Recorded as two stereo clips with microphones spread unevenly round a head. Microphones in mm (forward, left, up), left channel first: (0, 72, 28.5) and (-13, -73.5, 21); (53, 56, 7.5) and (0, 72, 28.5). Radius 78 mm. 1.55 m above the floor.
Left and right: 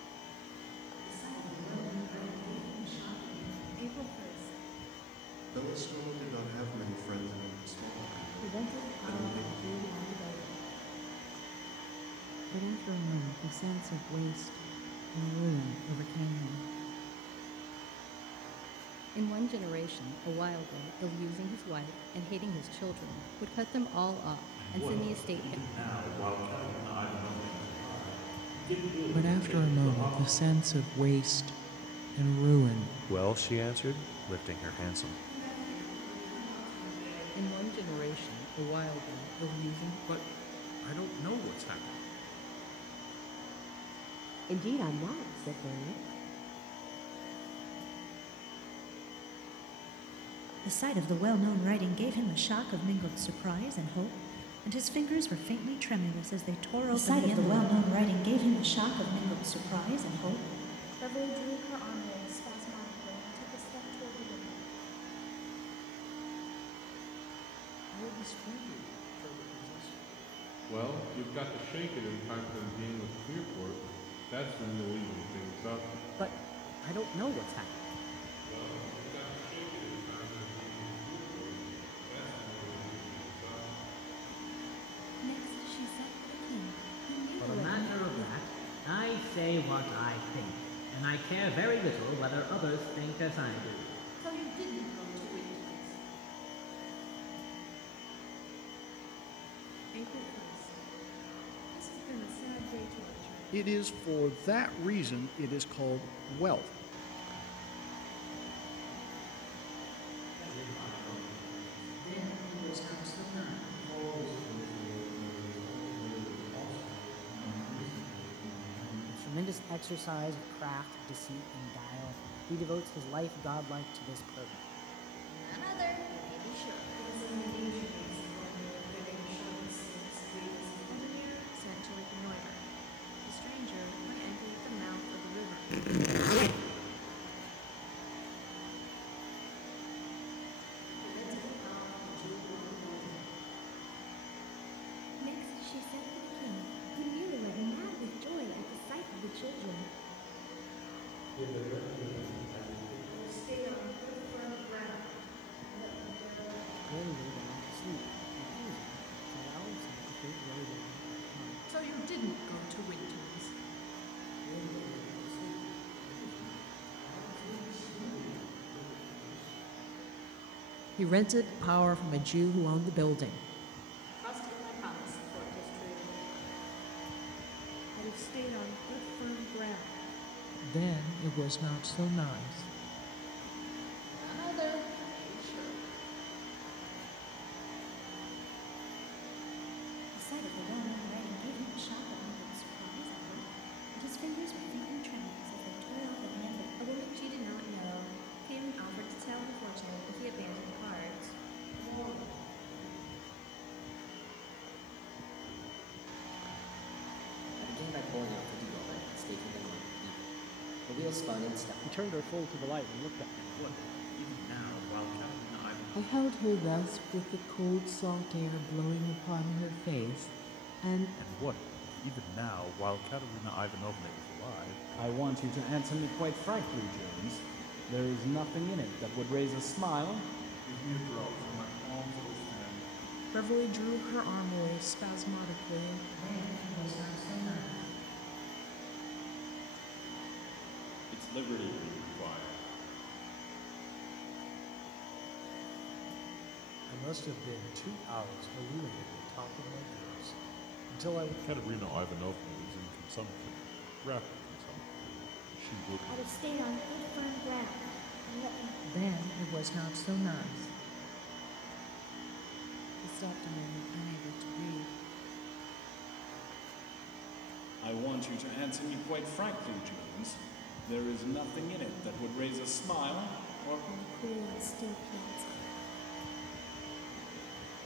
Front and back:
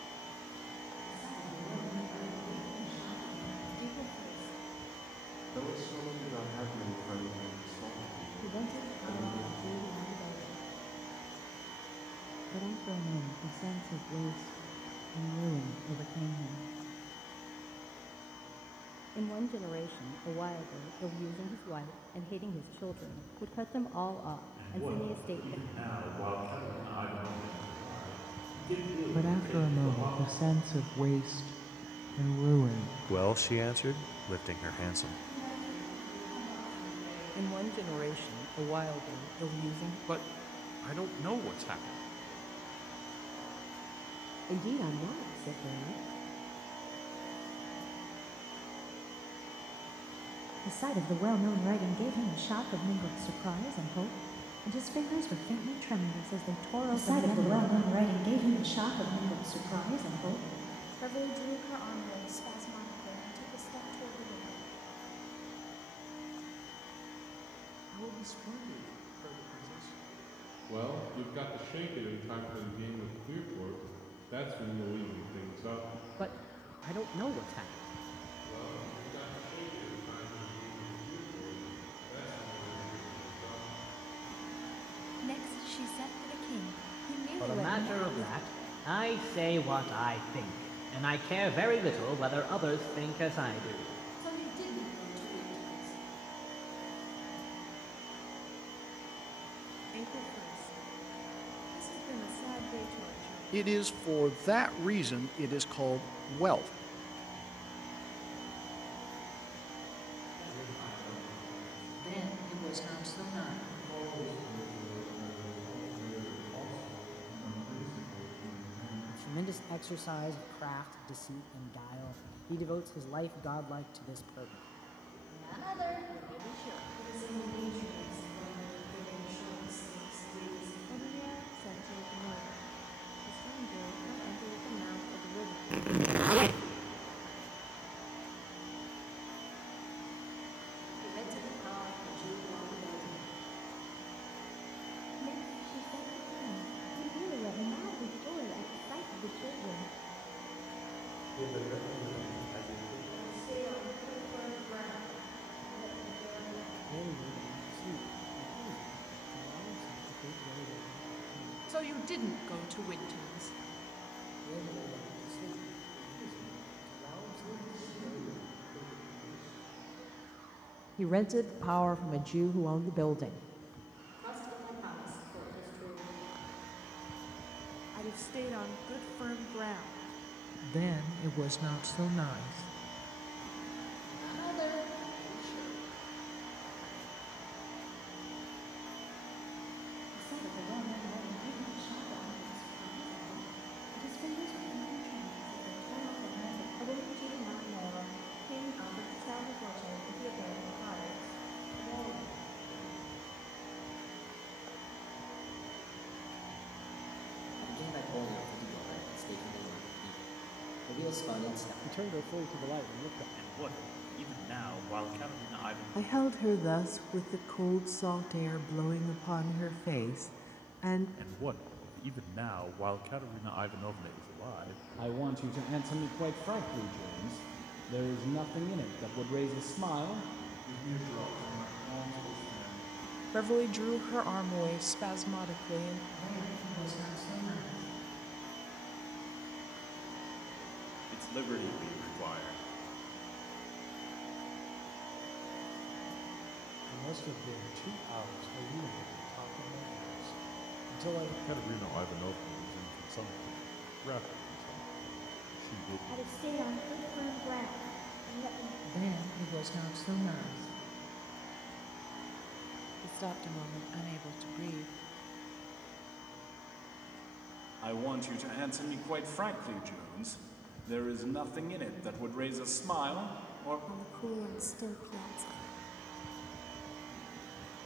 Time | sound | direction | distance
1.1 | a woman speaking | 105° right | 5 m
3.8 | a woman speaking | 20° right | 2.5 m
5.5 | a man speaking | 110° right | 3 m
8.4 | a woman speaking | straight ahead | 2.5 m
12.5 | a woman speaking | 110° right | 0.5 m
19.1 | a woman speaking | 75° right | 0.5 m
24.6 | a man speaking | 155° right | 4.5 m
29.1 | a woman speaking | 125° right | 0.6 m
33.1 | a man speaking | 10° left | 0.5 m
35.3 | a woman speaking | 125° right | 9 m
37.4 | a woman speaking | 110° left | 1.1 m
40.1 | a man speaking | 90° left | 0.9 m
44.5 | a woman speaking | straight behind | 0.8 m
50.6 | a woman speaking | 130° right | 1.1 m
56.9 | a woman speaking | 145° right | 2.5 m
61.0 | a woman speaking | 10° left | 3 m
67.9 | a man speaking | 145° left | 2.5 m
70.7 | a man speaking | 165° left | 2 m
76.2 | a man speaking | 165° right | 0.5 m
78.5 | a man speaking | 50° right | 6.5 m
85.2 | a woman speaking | 85° left | 1.3 m
87.4 | a man speaking | 85° left | 1.3 m
94.2 | a woman speaking | 10° right | 4 m
99.9 | a woman speaking | 110° left | 2.5 m
103.5 | a man speaking | 60° left | 0.5 m
110.3 | a man speaking | 150° left | 5.5 m
111.9 | a woman speaking | 70° left | 4.5 m
113.7 | a man speaking | 145° right | 9 m
119.1 | a man speaking | 30° right | 0.7 m
125.3 | a woman speaking | 130° right | 2 m
127.0 | a woman speaking | 175° right | 7 m
130.9 | a woman speaking | 90° right | 1.6 m
135.7 | a zipper | 105° left | 0.8 m
141.0 | a woman speaking | 95° left | 5.5 m
145.2 | a woman speaking | 120° right | 1.3 m
151.4 | a man speaking | 35° left | 6 m
153.1 | a woman speaking | 125° right | 6.5 m
156.9 | a man speaking | 165° right | 1.3 m
161.7 | a woman speaking | 85° left | 2 m
164.4 | a man speaking | 85° left | 5 m
167.4 | a man speaking | 115° right | 5 m
171.0 | a woman speaking | 110° right | 0.6 m
174.2 | a woman speaking | 175° left | 5 m
177.9 | a woman speaking | 125° left | 1.4 m
180.6 | a woman speaking | 145° left | 0.8 m
184.0 | a woman speaking | 30° right | 3.5 m
190.2 | a woman speaking | 140° right | 2.5 m
196.8 | a woman speaking | 125° right | 2.5 m
201.8 | a man speaking | 70° right | 5.5 m
207.6 | a man speaking | 30° right | 2.5 m
211.8 | a man speaking | straight behind | 0.7 m
213.3 | a man speaking | 90° left | 2.5 m
215.9 | a woman speaking | 25° left | 0.7 m
221.2 | a man speaking | 150° left | 0.9 m
225.0 | a man speaking | 165° right | 0.9 m
230.7 | a man speaking | 160° left | 3.5 m
233.3 | a woman speaking | 85° left | 1.0 m
236.1 | a woman speaking | straight ahead | 9 m
241.1 | a man speaking | 30° left | 3 m
246.9 | a man speaking | 160° right | 1.5 m
251.4 | a man speaking | 35° right | 0.8 m
256.1 | a woman speaking | 150° right | 2.5 m
258.8 | a woman speaking | 165° right | 1.6 m
263.0 | a woman speaking | 50° left | 1.0 m
267.8 | a man speaking | 125° left | 2 m
273.9 | a woman speaking | 30° left | 2 m